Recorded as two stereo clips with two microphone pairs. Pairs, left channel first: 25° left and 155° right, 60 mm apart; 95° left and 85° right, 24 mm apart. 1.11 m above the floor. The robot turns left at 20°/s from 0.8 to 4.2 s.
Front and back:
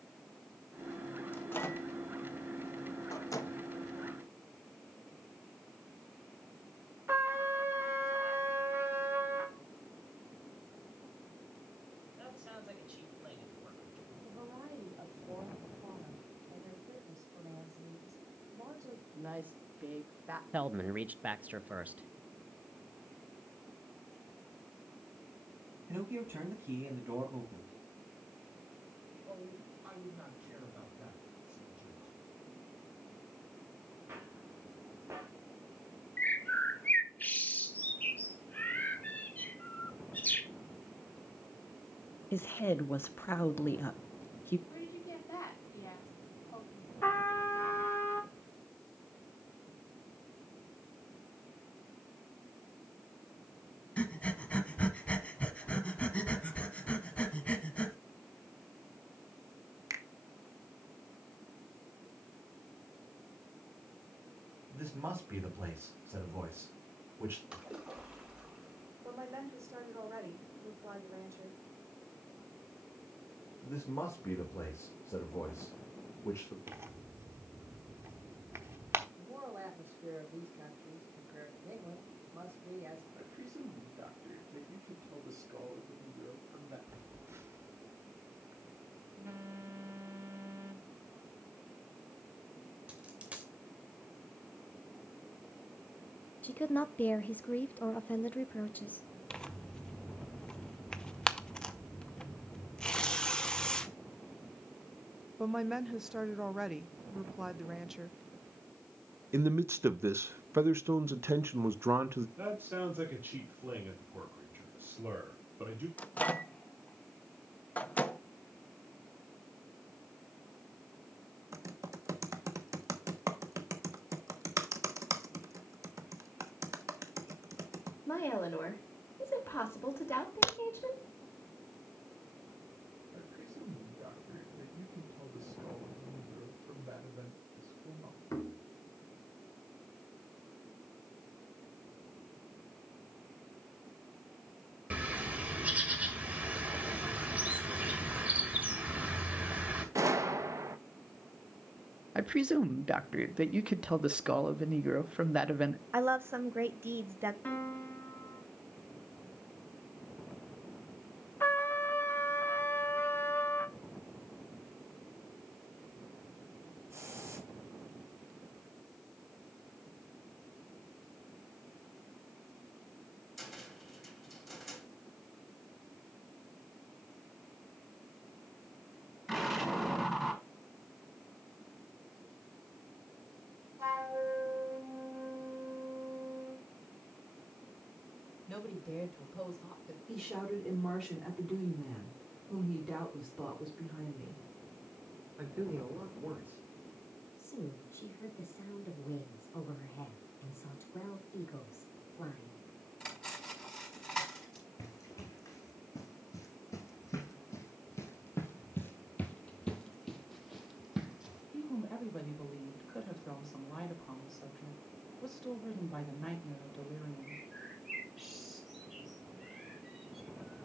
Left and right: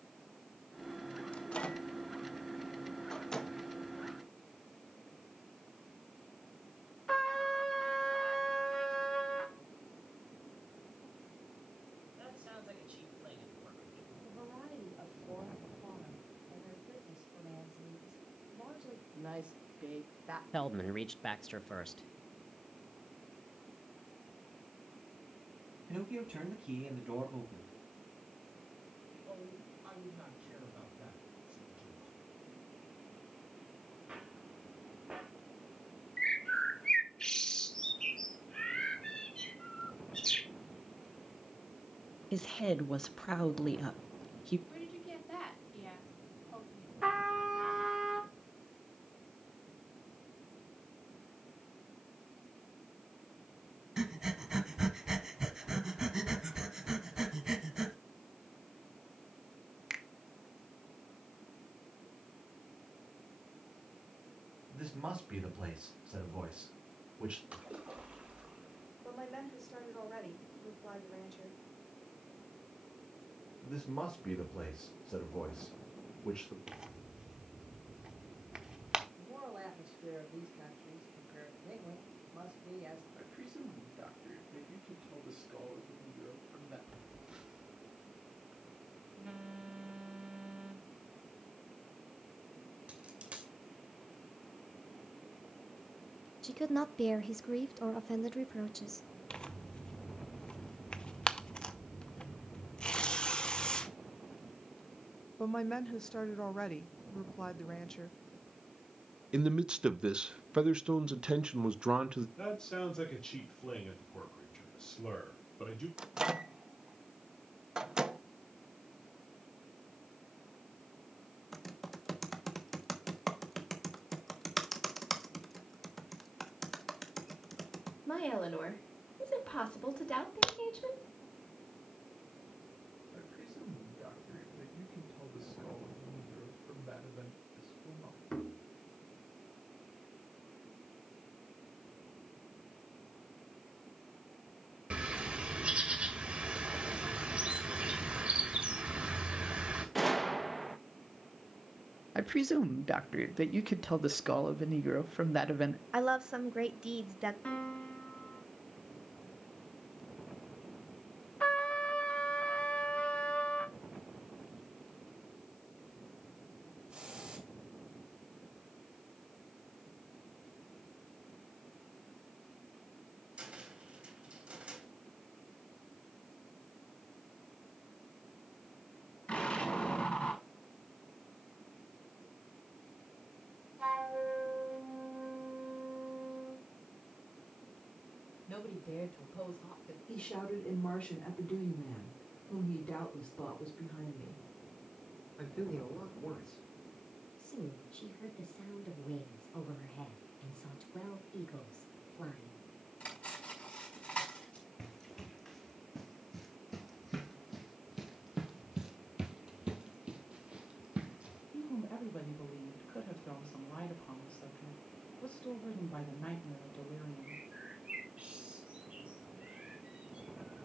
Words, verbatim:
Sounds like a cheap plane at work. A variety of foreign fauna and their fitness for man's needs. Largely nice, big, fat Feldman reached Baxter first. Pinocchio turned the key and the door opened. Oh, I would not care about that, said His head was proudly up. He Where did you get that? He asked, poking his head. This must be the place, said a voice, which... But my men have started already, replied the rancher. This must be the place, said a voice, which the... The moral atmosphere of these countries, compared to England, must be as... I presume, Doctor, that you can tell the scholars of Europe from that... She could not bear his grieved or offended reproaches. But my men have started already, replied the rancher. In the midst of this, Featherstone's attention was drawn to... That sounds like a cheap fling at the poor creature, a slur, but I do... My Eleanor, is it possible to doubt the engagement? I presume, Doctor, that you can tell the scholars in Europe from that event this will not. I presume, Doctor, that you could tell the skull of Inigo from that event. I love some great deeds that... Nobody dared to oppose Hopkins. He shouted in Martian at the duty man, whom he doubtless thought was behind me. I'm feeling a lot worse. Soon she heard the sound of wings over her head and saw twelve eagles flying. He whom everybody believed could have thrown some light upon the subject was still ridden by the nightmare of delirium.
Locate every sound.
1.3 s a microwave: 80° left, 0.9 m; by 3.5 s 35° left, 0.9 m
7.1 s a trumpet: 165° left, 1.6 m
12.2 s a man speaking: 90° right, 6.5 m
14.2 s a woman speaking: 135° right, 5 m
19.1 s a woman speaking: 95° right, 1.3 m
20.5 s a man speaking: 160° left, 0.6 m
25.9 s a man speaking: 105° right, 5.5 m
29.3 s a man speaking: 85° right, 6.5 m
34.1 s footsteps: 115° right, 5 m; by 35.3 s 130° right, 4 m
36.2 s a bird: 70° left, 0.9 m
42.3 s a woman speaking: 45° left, 0.8 m
44.7 s a woman speaking: 30° left, 3.5 m
47.0 s a trumpet: 20° right, 2.5 m
54.0 s breathing: 30° right, 1.3 m
59.9 s a finger snap: 145° right, 0.9 m
64.7 s a man speaking: 110° right, 4 m
67.5 s a splash: 85° right, 5 m
69.0 s a woman speaking: 175° left, 3.5 m
73.6 s a man speaking: 50° left, 1.8 m
76.7 s tearing paper: 130° right, 1.1 m
79.2 s a man speaking: 105° right, 3.5 m
83.2 s a man speaking: 130° right, 6 m
86.9 s a phone buzzing: 125° right, 1.5 m
92.9 s a dropped coin: 85° right, 2.5 m
96.4 s a woman speaking: 40° left, 0.5 m
99.3 s tearing paper: 95° left, 0.8 m
105.4 s a woman speaking: 130° left, 0.5 m
109.3 s a man speaking: 120° right, 0.7 m
112.4 s a man speaking: 155° left, 2.5 m
116.0 s a microwave: 30° right, 0.7 m
121.5 s typing on a keyboard: straight behind, 1.1 m
128.1 s a woman speaking: 65° left, 2.5 m
130.4 s a crack: 70° left, 0.5 m
133.1 s a man speaking: 140° right, 4.5 m
138.3 s knocking: 50° left, 3 m
144.9 s a bird: 90° right, 1.9 m
149.9 s a gunshot: 175° right, 0.8 m
152.2 s a man speaking: 150° right, 0.7 m
155.9 s a woman speaking: 125° right, 0.8 m
157.4 s a piano: 85° left, 1.4 m
161.4 s a trumpet: 75° left, 0.5 m
166.9 s a hiss: 115° right, 3 m
173.4 s a cupboard door: 65° right, 2.5 m
179.3 s an explosion: 120° left, 4.5 m
183.8 s a flute: 115° right, 4.5 m
188.5 s a woman speaking: 105° left, 4.5 m
190.1 s a woman speaking: 115° left, 3 m
195.4 s a man speaking: 155° left, 1.7 m
197.4 s a woman speaking: 65° left, 3 m
203.0 s cutlery clinking: 105° left, 4.5 m
204.8 s running footsteps: 30° left, 5 m; by 211.4 s 80° right, 3 m
211.5 s a woman speaking: 110° left, 4.5 m
217.2 s a bird: 70° right, 3.5 m